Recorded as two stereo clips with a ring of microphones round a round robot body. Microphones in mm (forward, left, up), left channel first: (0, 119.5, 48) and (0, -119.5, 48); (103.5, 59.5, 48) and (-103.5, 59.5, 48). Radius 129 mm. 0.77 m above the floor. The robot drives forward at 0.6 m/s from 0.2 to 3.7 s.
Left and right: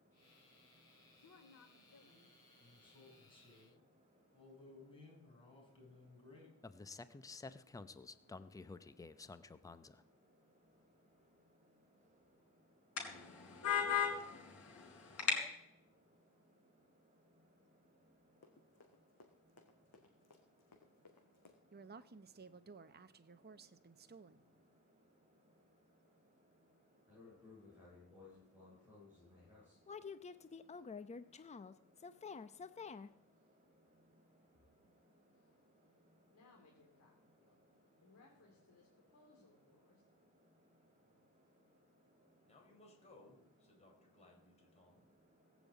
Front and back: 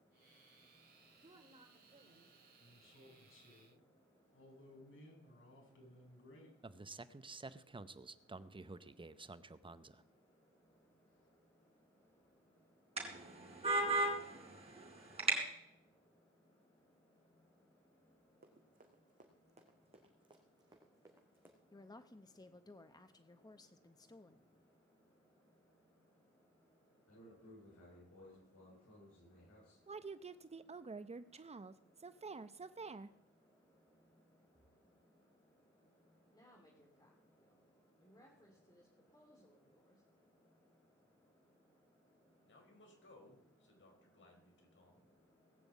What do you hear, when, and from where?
1.2 s a woman speaking: 110° left, 2.5 m; by 2.4 s 125° left, 2.5 m
2.6 s a man speaking: 20° left, 7 m
6.6 s a man speaking: 150° left, 0.8 m
13.0 s a car horn: 120° left, 5 m
18.4 s running footsteps: 135° left, 3.5 m; by 21.6 s 100° left, 4 m
21.7 s a woman speaking: 65° right, 0.6 m
27.1 s a man speaking: 5° right, 9.5 m
29.9 s a woman speaking: 135° left, 0.7 m
34.5 s a splash: 105° left, 4.5 m
36.3 s a woman speaking: 70° left, 3 m
42.5 s a man speaking: 25° left, 5 m